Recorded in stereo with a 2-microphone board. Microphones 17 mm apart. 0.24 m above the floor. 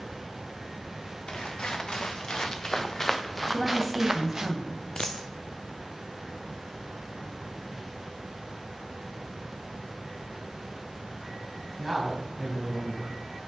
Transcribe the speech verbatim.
Let me see things coming. Now, maybe a little more.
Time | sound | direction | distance
1.3 | footsteps | 65° left (ahead or behind) | 3 m
3.5 | a woman speaking | 5° left (ahead or behind) | 1.4 m
5.0 | a dropped coin | 50° left (ahead or behind) | 0.9 m
11.8 | a man speaking | 15° right (ahead or behind) | 1.7 m